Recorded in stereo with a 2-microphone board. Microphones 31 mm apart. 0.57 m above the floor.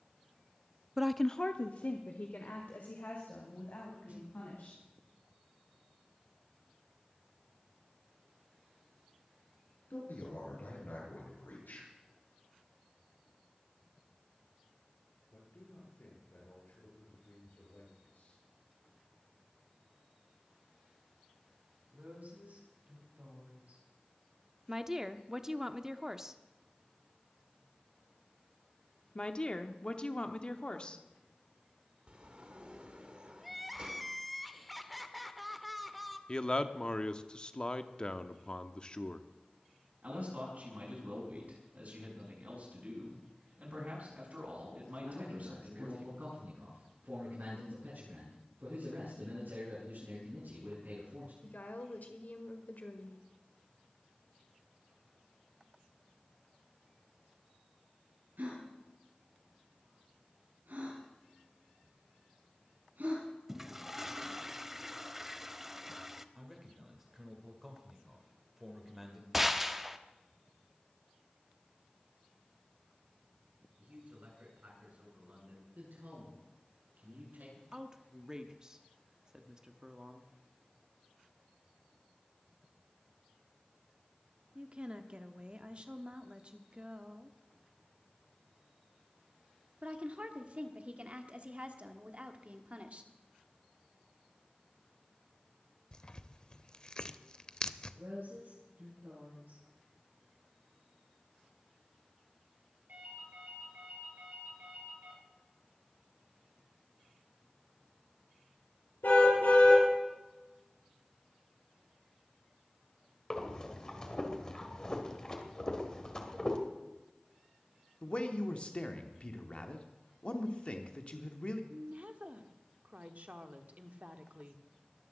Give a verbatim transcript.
But I can hardly think that he can act as he has done without being punished. Don't be alarmed. I am not going to preach. But do not think that all children's dreams are like this. Roses and thorns. My dear, what do you want with your horse? My dear, what do you want with your horse? He allowed Marius to slide down upon the shore. Alice thought she might as well wait, as she had nothing else to do, and perhaps, after all, it might I tell her something worthy. Kolokotnikov, former commandant of Petrograd, for whose arrest the Military Revolutionary Committee would have paid a fortune. Beguile the tedium of the journey. I recognized Colonel Polkovnikov, former commandant. Huge electric placards over London. The tone. Can you take it? Outrageous, said Mister Furlong. You cannot get away. I shall not let you go. But I can hardly think that he can act as he has done without being punished. Roses and thorns. The way you were staring, Peter Rabbit, one would think that you had really... Never, cried Charlotte emphatically.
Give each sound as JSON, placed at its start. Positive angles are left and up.
{"t": 1.0, "sound": "a woman speaking", "side_deg": -15, "distance_m": 0.6}
{"t": 4.1, "sound": "a snare drum", "side_deg": -50, "distance_m": 1.5}
{"t": 9.9, "sound": "a man speaking", "side_deg": 85, "distance_m": 8.0}
{"t": 15.3, "sound": "a man speaking", "side_deg": 75, "distance_m": 9.0}
{"t": 21.9, "sound": "a woman speaking", "side_deg": -60, "distance_m": 4.5}
{"t": 24.7, "sound": "a woman speaking", "side_deg": -15, "distance_m": 0.8}
{"t": 29.1, "sound": "a woman speaking", "side_deg": 35, "distance_m": 1.1}
{"t": 32.1, "sound": "a sliding door", "side_deg": -40, "distance_m": 1.7}
{"t": 33.4, "sound": "crying", "side_deg": 0, "distance_m": 0.9}
{"t": 36.3, "sound": "a man speaking", "side_deg": 30, "distance_m": 0.8}
{"t": 40.0, "sound": "a man speaking", "side_deg": -55, "distance_m": 6.0}
{"t": 45.0, "sound": "a man speaking", "side_deg": -80, "distance_m": 7.5}
{"t": 51.4, "sound": "a woman speaking", "side_deg": 65, "distance_m": 1.9}
{"t": 58.4, "sound": "a gasp", "side_deg": -75, "distance_m": 9.0}
{"t": 63.5, "sound": "a toilet flushing", "side_deg": -10, "distance_m": 0.6}
{"t": 66.3, "sound": "a man speaking", "side_deg": -10, "distance_m": 2.0}
{"t": 69.3, "sound": "a gunshot", "side_deg": -5, "distance_m": 0.8}
{"t": 73.8, "sound": "a man speaking", "side_deg": -60, "distance_m": 8.0}
{"t": 75.8, "sound": "a man speaking", "side_deg": -80, "distance_m": 9.0}
{"t": 77.7, "sound": "a woman speaking", "side_deg": -20, "distance_m": 1.0}
{"t": 84.5, "sound": "a woman speaking", "side_deg": -35, "distance_m": 0.9}
{"t": 89.8, "sound": "a woman speaking", "side_deg": -45, "distance_m": 1.5}
{"t": 95.9, "sound": "tearing paper", "side_deg": 30, "distance_m": 0.6}
{"t": 98.0, "sound": "a woman speaking", "side_deg": -85, "distance_m": 9.5}
{"t": 102.9, "sound": "a ringtone", "side_deg": -85, "distance_m": 6.5}
{"t": 109.0, "sound": "a car horn", "side_deg": 80, "distance_m": 5.5}
{"t": 113.3, "sound": "breathing", "side_deg": 25, "distance_m": 2.0}
{"t": 118.0, "sound": "a man speaking", "side_deg": 40, "distance_m": 1.2}
{"t": 121.7, "sound": "a woman speaking", "side_deg": -50, "distance_m": 1.2}